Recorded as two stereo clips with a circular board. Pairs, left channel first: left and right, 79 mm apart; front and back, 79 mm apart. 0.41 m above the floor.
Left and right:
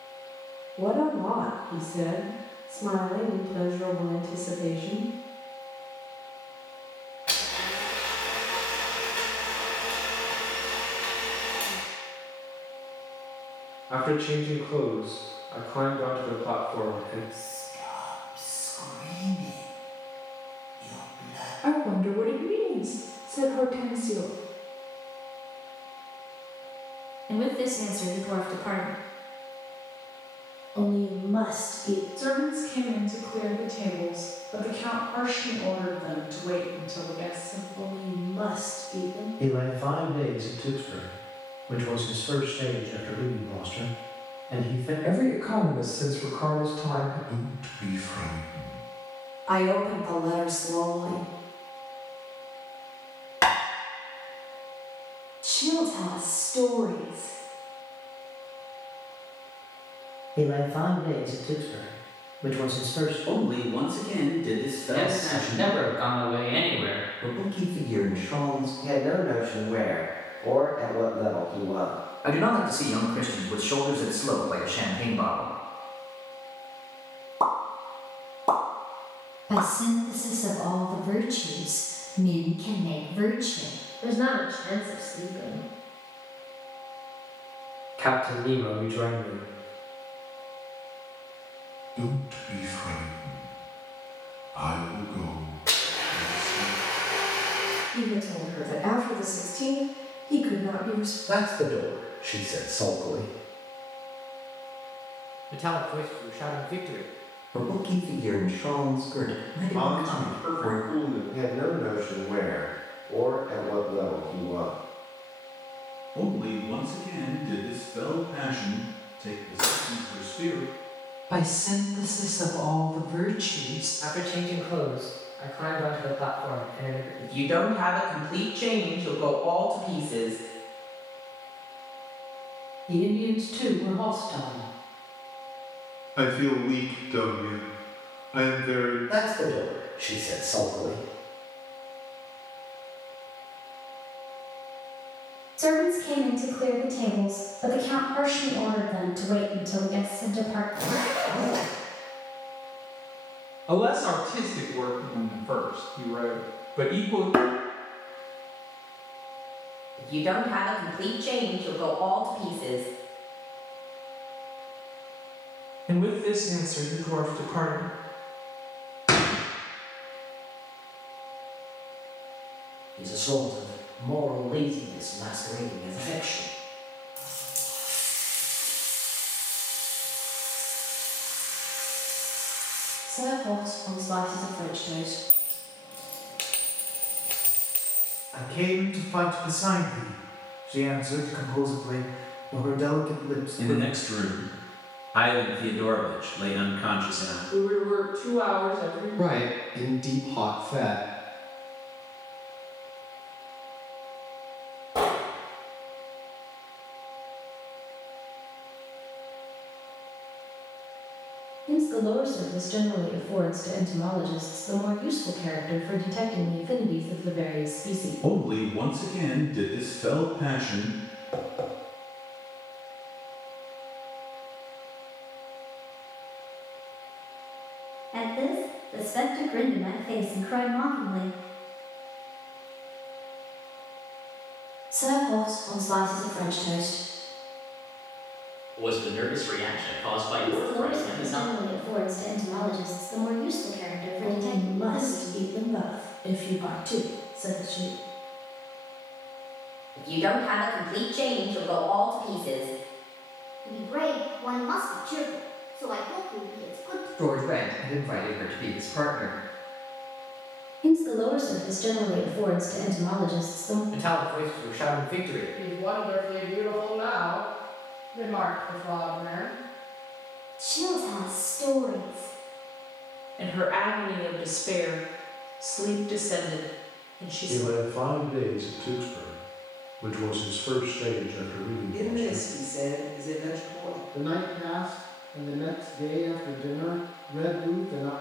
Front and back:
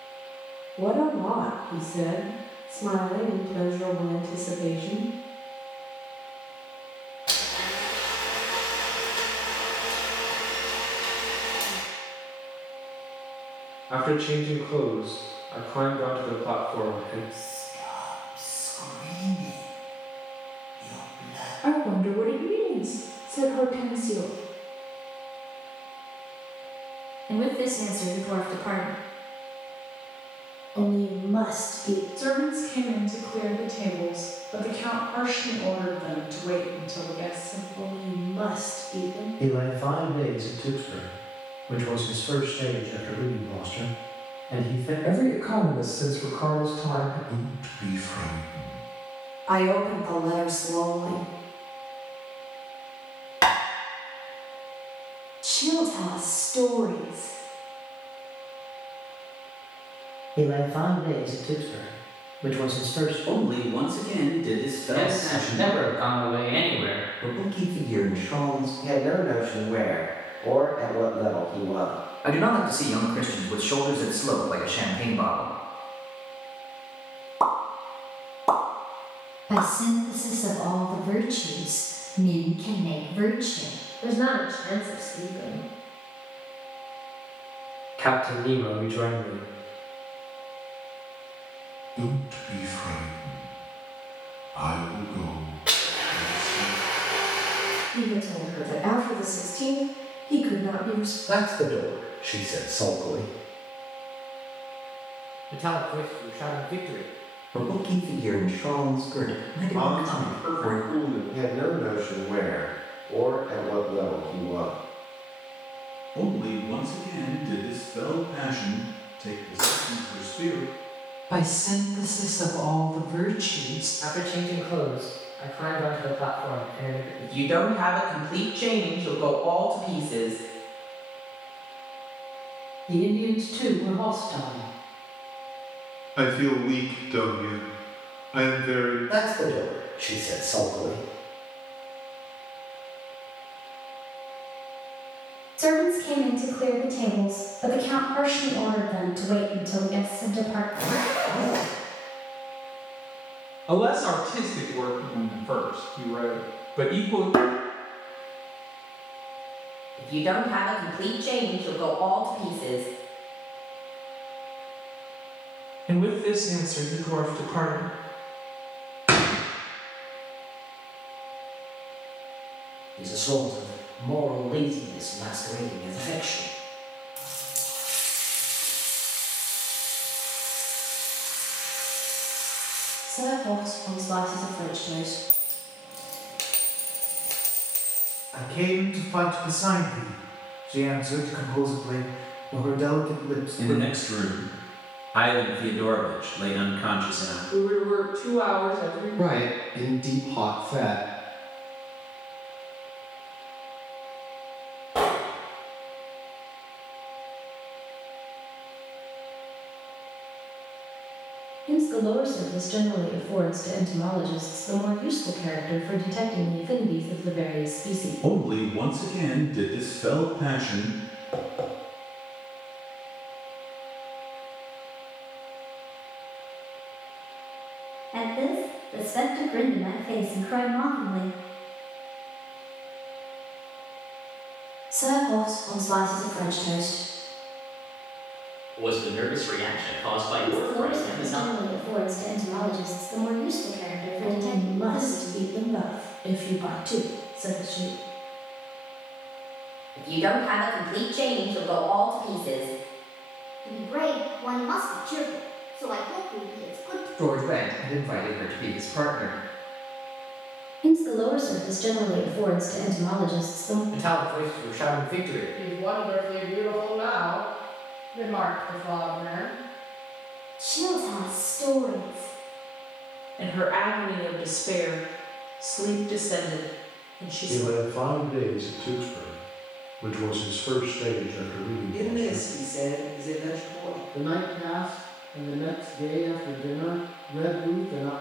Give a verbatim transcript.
"What a lot," he said, smiling in pleasurable anticipation. After changing clothes, I climbed onto the platform and... Stop screaming. Your blood... I wonder what it means, said Hortensio. And with this answer, the dwarf departed. Only you must eat. Servants came in to clear the tables, but the Count harshly ordered them to wait until the guests had... Only you must eat them. He lay five days at Tewkesbury, which was his first stage after leaving Gloucester, and he fed... Every economist since Ricardo's time had to be frightened. I opened the letter slowly. She'll tell us stories. He lay five days at Tewkesbury, which was his first... Only once again did this fellow... Yes, has never gone away anywhere. The bulky figure in shawls, he had no notion where or at what level he was. I do not like to see young Christians with shoulders that slope like a champagne bottle. By synthesis of all the virtues, men can make virtue. There's not a chance of sleeping. Captain Nemo rejoined me. Don't be frightened. I will go. He had told her that after the sixteenth, he could not be responsible. That's the door, she said sulkily. Metallic voice was shouting victory. A bulky figure in shawl skirt might have been coming. Perfect coolness. He had no notion where or at what level he was. Only once again did this fell passion take possession of her spirit. By synthesis of all the virtues. After changing clothes, I climbed onto the platform and... If you don't have a complete change, you'll go all to pieces. The Indians, too, were hostile. I feel weak, don't you? I am very... That's the door, she said sulkily. Servants came in to clear the tables, but the Count harshly ordered them to wait until the guests had departed. A less artistic work than the first, he wrote, but equally... If you don't have a complete change, you'll go all to pieces. And with this answer, the dwarf departed. He's a sort of moral laziness masquerading as affection. Serve hot on slices of French toast. I came to fight beside thee, she answered composedly, while her delicate lips... In the next room, Ivan Feodorovich lay unconscious in a... We would work two hours every... Right, in deep hot fat. Hence the lower surface generally affords to entomologists the more useful character for detecting the affinities of the various species. Only once again did this fell passion... At this, the spectre grinned in my face and cried mockingly. Serve hot on slices of French toast. Was the nervous reaction caused by your friend Amazon? Generally affords to entomologists the more useful character for detecting. You must eat them both if you buy two, said the sheep. If you don't have a complete change, you'll go all to pieces. To be brave, one must be cheerful, so I hope you will be as good. George went and invited her to be his partner. Hence the lower surface generally affords to entomologists the metallic voices were shouting victory. She's wonderfully beautiful now, remarked the frogman. She'll tell us stories. In her agony of despair, sleep descended, and she... He led five days at Tewkesbury, which was his first stage after leaving. In this, he said, is a vegetable. The night passed, and the next day after dinner, Red Ruth and I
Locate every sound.
0.8 s a woman speaking: 20° left, 1.1 m
7.3 s a blender: 20° left, 0.7 m
13.9 s a man speaking: 115° left, 0.8 m
17.3 s whispering: 135° right, 1.0 m
21.6 s a woman speaking: 5° right, 0.8 m
27.3 s a woman speaking: 175° right, 0.9 m
30.8 s a woman speaking: 20° left, 1.2 m
32.2 s a woman speaking: 55° left, 1.3 m
37.8 s a woman speaking: 110° left, 1.1 m
39.4 s a man speaking: 20° left, 1.9 m
45.0 s a woman speaking: 10° left, 1.8 m
47.3 s a man speaking: 10° right, 1.6 m
49.5 s a woman speaking: 170° left, 1.4 m
53.4 s tapping: 35° left, 1.5 m
55.4 s a woman speaking: 95° left, 0.8 m
60.4 s a man speaking: 125° left, 0.8 m
63.3 s a man speaking: 145° left, 1.1 m
64.9 s a man speaking: straight behind, 1.6 m
67.2 s a man speaking: 60° right, 1.2 m
68.8 s a man speaking: 50° left, 1.3 m
72.2 s a man speaking: 60° left, 1.0 m
77.4 s a pop: 90° right, 0.9 m
79.5 s a woman speaking: 70° left, 1.5 m
84.0 s a woman speaking: 30° left, 1.2 m
88.0 s a man speaking: 60° right, 1.1 m
92.0 s a man speaking: 5° left, 1.9 m
95.7 s a blender: 110° left, 1.1 m
97.9 s a woman speaking: 50° left, 1.9 m
101.3 s a man speaking: 50° right, 1.6 m
105.5 s a man speaking: 170° right, 0.8 m
107.5 s a man speaking: 70° left, 0.9 m
109.7 s a man speaking: 175° left, 1.4 m
111.3 s a man speaking: 100° left, 1.2 m
116.2 s a man speaking: 25° right, 2.0 m
119.6 s dishes clattering: 20° left, 0.9 m
121.3 s a woman speaking: 15° right, 1.6 m
124.0 s a man speaking: 20° left, 1.3 m
127.2 s a woman speaking: 140° left, 1.2 m
132.9 s a woman speaking: 175° left, 1.3 m
136.2 s a man speaking: 100° left, 0.9 m
139.1 s a man speaking: 135° right, 1.6 m
145.6 s a woman speaking: 120° right, 1.7 m
150.7 s a zipper: 65° right, 0.6 m
153.7 s a woman speaking: 115° right, 0.8 m
157.3 s a thud: 20° right, 0.7 m
160.0 s a woman speaking: 20° right, 1.0 m
165.9 s a woman speaking: 115° right, 0.9 m
169.1 s a gunshot: 120° left, 0.9 m
173.0 s a man speaking: 90° right, 1.3 m
177.2 s a running tap: 100° right, 0.5 m
183.1 s a woman speaking: 20° right, 1.9 m
185.3 s a dropped coin: 30° left, 0.5 m
188.3 s a man speaking: 130° left, 0.9 m
193.6 s a man speaking: 55° left, 1.4 m
197.5 s a woman speaking: 30° left, 2.0 m
199.2 s a man speaking: 165° right, 0.8 m
204.9 s knocking: 100° right, 1.0 m
211.7 s a woman speaking: 85° left, 1.5 m
218.2 s a man speaking: 150° left, 1.5 m
221.3 s tapping: 155° left, 0.7 m
228.1 s a woman speaking: 160° left, 1.1 m
234.9 s a woman speaking: 35° left, 1.7 m
238.8 s a man speaking: 145° left, 1.5 m
240.4 s a woman speaking: 160° left, 1.3 m
244.2 s a woman speaking: 125° left, 0.8 m
250.0 s a woman speaking: 145° left, 1.5 m
253.7 s a woman speaking: 50° left, 0.8 m
257.2 s a woman speaking: 145° left, 1.4 m
260.8 s a woman speaking: 80° left, 1.6 m
263.9 s a man speaking: 145° left, 1.0 m
265.6 s a woman speaking: 70° left, 1.4 m
270.6 s a woman speaking: 120° left, 1.5 m
273.4 s a woman speaking: 5° left, 1.6 m
277.5 s a man speaking: 60° right, 0.9 m
281.9 s a woman speaking: 60° left, 1.2 m
284.1 s a man speaking: 175° left, 0.9 m